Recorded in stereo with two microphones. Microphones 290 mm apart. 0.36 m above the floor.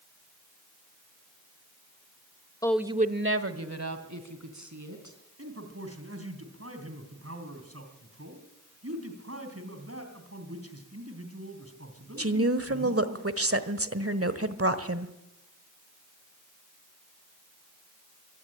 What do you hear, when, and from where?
2.6 s a woman speaking: 15° left (ahead or behind), 0.9 m; by 5.2 s 70° right (ahead or behind), 4 m
5.4 s a man speaking: 50° right (ahead or behind), 3.5 m
12.2 s a woman speaking: 50° right (ahead or behind), 1.4 m